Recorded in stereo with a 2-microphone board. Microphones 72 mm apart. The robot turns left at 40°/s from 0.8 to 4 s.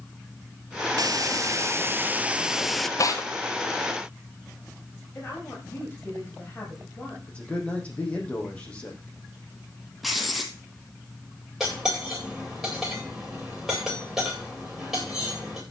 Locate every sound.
1.0 s a hiss: 105° right, 0.6 m; by 2.9 s 175° left, 0.6 m
3.0 s tearing paper: 50° left (ahead or behind), 2.0 m; by 3.3 s 60° left (ahead or behind), 2.0 m
5.2 s a woman speaking: 30° left (ahead or behind), 7 m
7.3 s a man speaking: 15° left (ahead or behind), 5.5 m
10.0 s writing: centre (ahead or behind), 2 m
11.6 s cutlery clinking: 5° right (ahead or behind), 9 m